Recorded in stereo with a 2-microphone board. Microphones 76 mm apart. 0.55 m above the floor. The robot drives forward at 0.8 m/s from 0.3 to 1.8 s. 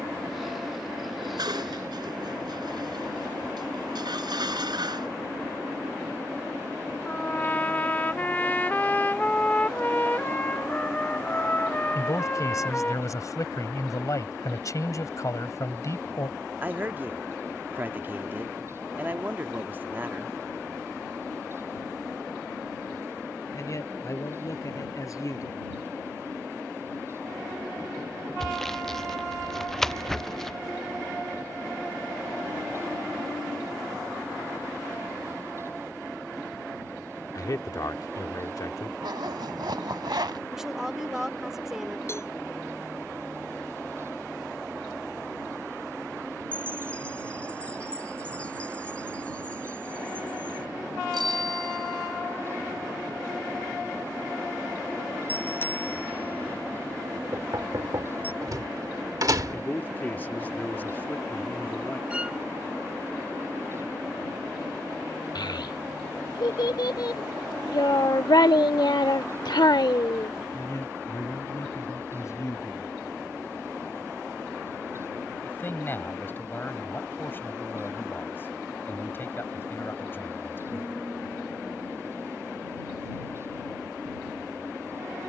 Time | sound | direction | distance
1.2 | dishes clattering | 60° right (ahead or behind) | ?
7.0 | a trumpet | 20° left (ahead or behind) | ?
11.9 | a man speaking | 45° left (ahead or behind) | ?
16.6 | a man speaking | 25° right (ahead or behind) | ?
23.5 | a man speaking | 45° left (ahead or behind) | ?
28.4 | sawing | 5° left (ahead or behind) | ?
37.4 | a man speaking | 50° left (ahead or behind) | ?
39.0 | a zipper | 70° right (ahead or behind) | ?
40.5 | a woman speaking | 5° right (ahead or behind) | ?
42.1 | a cowbell | 35° left (ahead or behind) | ?
46.5 | a chime | 15° left (ahead or behind) | ?
51.1 | a bicycle bell | 80° right | ?
55.3 | a bicycle bell | 25° left (ahead or behind) | ?
57.3 | knocking | 50° right (ahead or behind) | ?
59.5 | a man speaking | 25° left (ahead or behind) | ?
62.1 | a violin | 15° right (ahead or behind) | ?
65.3 | a child speaking | 70° left (ahead or behind) | ?
70.5 | a man speaking | 40° left (ahead or behind) | ?
75.3 | a man speaking | 30° left (ahead or behind) | ?
80.7 | a guitar | 15° left (ahead or behind) | ?